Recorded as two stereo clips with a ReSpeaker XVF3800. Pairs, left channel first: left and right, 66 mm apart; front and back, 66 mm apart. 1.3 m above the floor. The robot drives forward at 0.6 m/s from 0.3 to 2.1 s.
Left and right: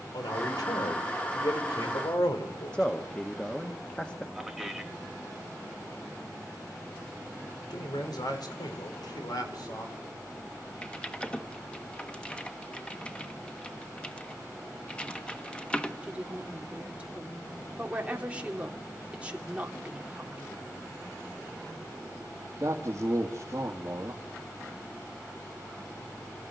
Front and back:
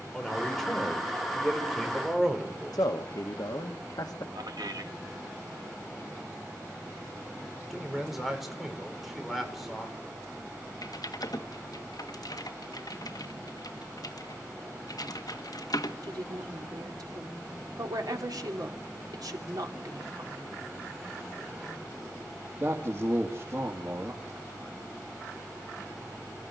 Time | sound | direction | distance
0.1 | a man speaking | 80° left | 4 m
2.7 | a man speaking | 15° left | 1.4 m
4.3 | a man speaking | straight behind | 2.5 m
7.7 | a man speaking | 90° left | 5 m
10.8 | typing on a keyboard | 15° left | 1.3 m
16.0 | a woman speaking | 160° right | 3 m
22.6 | a man speaking | 130° right | 2.0 m